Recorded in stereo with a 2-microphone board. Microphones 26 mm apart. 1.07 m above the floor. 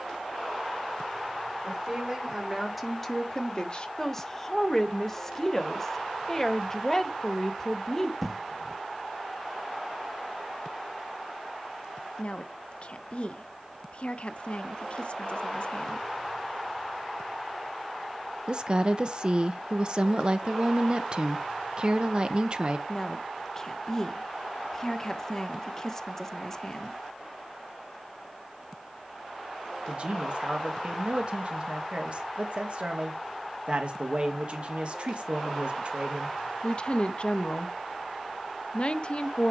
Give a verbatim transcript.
A feeling amounting to a conviction. Those horrid mosquitoes! They are dreadfully public. No, it can't be. Pierre kept saying as he kissed Princess Anne's hand. This god of the sea, who was somewhat like the Roman Neptune, carried a lightning trident. No, it can't be. Pierre kept saying as he kissed Princess Mary's hand. The genius, however, paid no attention to my prayers, but said sternly, "That is the way in which a genius treats the woman who has betrayed him." Lieutenant General, nineteen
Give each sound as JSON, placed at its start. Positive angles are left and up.
{"t": 1.6, "sound": "a woman speaking", "side_deg": -25, "distance_m": 4.0}
{"t": 4.0, "sound": "a woman speaking", "side_deg": 20, "distance_m": 1.3}
{"t": 8.2, "sound": "an explosion", "side_deg": 5, "distance_m": 0.9}
{"t": 12.2, "sound": "a woman speaking", "side_deg": 50, "distance_m": 0.8}
{"t": 18.5, "sound": "a woman speaking", "side_deg": -40, "distance_m": 0.8}
{"t": 22.9, "sound": "a woman speaking", "side_deg": 20, "distance_m": 1.0}
{"t": 29.9, "sound": "a man speaking", "side_deg": -50, "distance_m": 1.5}
{"t": 36.6, "sound": "a woman speaking", "side_deg": 40, "distance_m": 0.7}